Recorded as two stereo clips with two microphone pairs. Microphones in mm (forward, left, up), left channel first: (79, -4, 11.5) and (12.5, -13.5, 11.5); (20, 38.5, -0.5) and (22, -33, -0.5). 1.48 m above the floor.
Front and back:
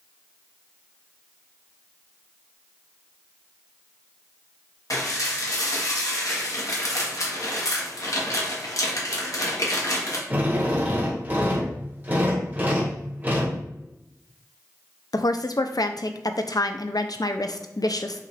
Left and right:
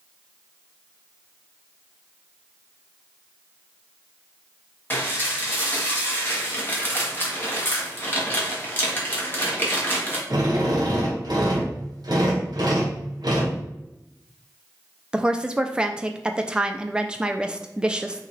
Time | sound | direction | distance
4.9 | dishes clattering | 30° left | 1.3 m
10.3 | a drill | 110° right | 1.1 m
15.1 | a woman speaking | 10° right | 0.5 m